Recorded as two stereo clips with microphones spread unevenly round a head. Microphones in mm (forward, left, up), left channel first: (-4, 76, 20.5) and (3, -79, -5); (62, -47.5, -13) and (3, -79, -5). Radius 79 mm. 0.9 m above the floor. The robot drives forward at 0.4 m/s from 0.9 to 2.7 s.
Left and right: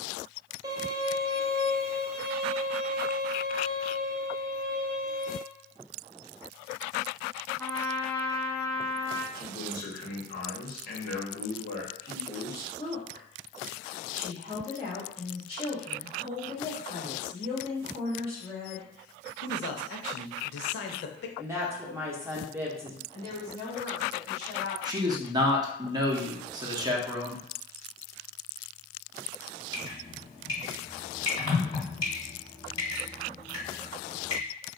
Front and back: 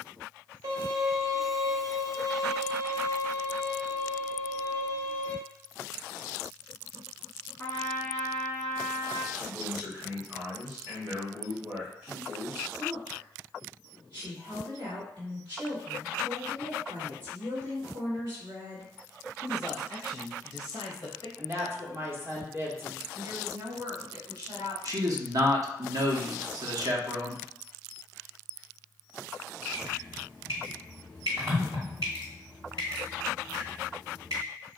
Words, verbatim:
Balloons are coming arms, and there was where people. Look. She held it out, and the children holding it by its yielding corners read, "Whose affection decides the fate." And that's what my son bids. And there was no word that could shut out. She does not know you, said the chaperone.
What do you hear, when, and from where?
0.6 s a violin: 155° right, 0.8 m; by 5.3 s 165° right, 1.5 m
7.6 s a trumpet: 5° left, 0.7 m
9.3 s a man speaking: 125° left, 1.2 m
12.8 s a woman speaking: 155° left, 1.5 m
19.4 s a man speaking: 80° left, 0.7 m
21.4 s a woman speaking: 130° right, 0.9 m
23.1 s a woman speaking: 165° left, 1.9 m
24.9 s a man speaking: 140° right, 0.7 m
29.7 s dripping: 155° left, 1.8 m